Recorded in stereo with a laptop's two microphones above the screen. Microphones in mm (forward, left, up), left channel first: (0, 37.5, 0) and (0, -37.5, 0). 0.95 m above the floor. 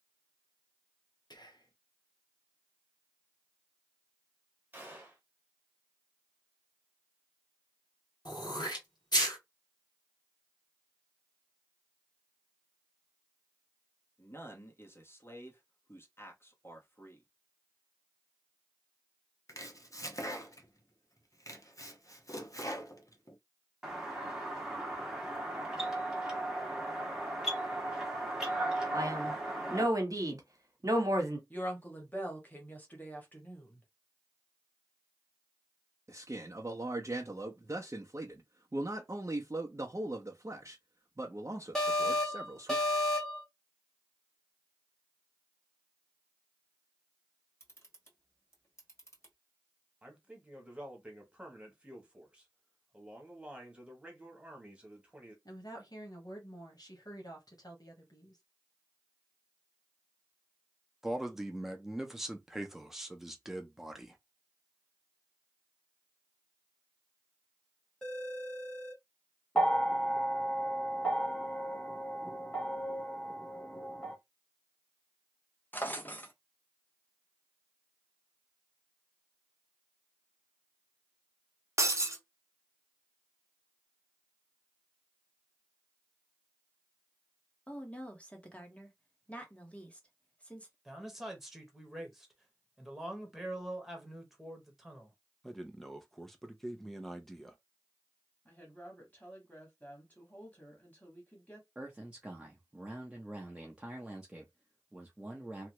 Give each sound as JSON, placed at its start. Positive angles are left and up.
{"t": 1.3, "sound": "whispering", "side_deg": 70, "distance_m": 0.9}
{"t": 4.7, "sound": "a gunshot", "side_deg": -25, "distance_m": 1.0}
{"t": 8.2, "sound": "throat clearing", "side_deg": 70, "distance_m": 1.7}
{"t": 14.2, "sound": "a man speaking", "side_deg": 35, "distance_m": 1.2}
{"t": 19.5, "sound": "chopping", "side_deg": 45, "distance_m": 0.8}
{"t": 23.8, "sound": "a doorbell", "side_deg": -10, "distance_m": 0.9}
{"t": 28.9, "sound": "a man speaking", "side_deg": -50, "distance_m": 1.2}
{"t": 31.5, "sound": "a woman speaking", "side_deg": 25, "distance_m": 1.0}
{"t": 36.1, "sound": "a man speaking", "side_deg": -40, "distance_m": 0.6}
{"t": 41.8, "sound": "an alarm", "side_deg": 5, "distance_m": 1.7}
{"t": 47.6, "sound": "a camera shutter", "side_deg": 35, "distance_m": 1.5}
{"t": 50.0, "sound": "a man speaking", "side_deg": -15, "distance_m": 0.9}
{"t": 55.5, "sound": "a woman speaking", "side_deg": 55, "distance_m": 1.1}
{"t": 61.0, "sound": "a man speaking", "side_deg": -5, "distance_m": 0.5}
{"t": 68.0, "sound": "a phone ringing", "side_deg": 10, "distance_m": 0.9}
{"t": 69.5, "sound": "a bell", "side_deg": 15, "distance_m": 0.7}
{"t": 75.7, "sound": "a drawer", "side_deg": 25, "distance_m": 0.7}
{"t": 81.8, "sound": "breaking glass", "side_deg": -40, "distance_m": 0.6}
{"t": 87.7, "sound": "a woman speaking", "side_deg": 15, "distance_m": 1.2}
{"t": 90.8, "sound": "a man speaking", "side_deg": -5, "distance_m": 1.4}
{"t": 95.4, "sound": "a man speaking", "side_deg": 0, "distance_m": 0.5}
{"t": 98.5, "sound": "a woman speaking", "side_deg": 20, "distance_m": 0.9}
{"t": 101.8, "sound": "a man speaking", "side_deg": -15, "distance_m": 0.7}